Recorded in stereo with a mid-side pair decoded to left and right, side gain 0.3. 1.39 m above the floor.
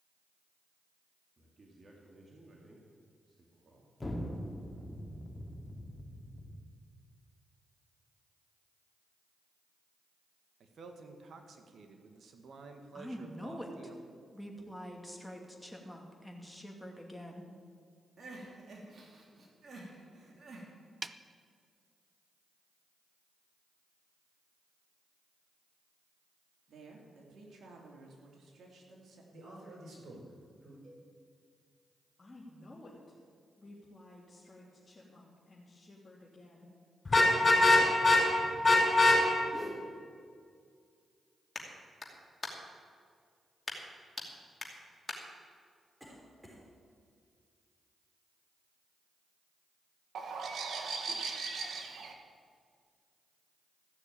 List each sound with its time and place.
1.4 s a man speaking: 45° right, 2.5 m
4.0 s an explosion: 25° left, 2.5 m
10.6 s a man speaking: 70° right, 1.7 m
12.9 s a woman speaking: 5° left, 2.5 m
18.2 s crying: 55° right, 3 m
21.0 s a snare drum: 25° right, 0.6 m
26.7 s a woman speaking: 70° right, 3 m
29.3 s a man speaking: 70° right, 5.5 m
30.8 s a cowbell: 50° right, 4 m
32.2 s a woman speaking: 30° left, 3 m
37.0 s a car horn: 35° left, 5 m
39.5 s a whoosh: 20° left, 2.5 m
41.5 s a clap: 40° left, 2.5 m
46.0 s a cough: 10° right, 4 m
50.1 s a bird: 70° right, 1.5 m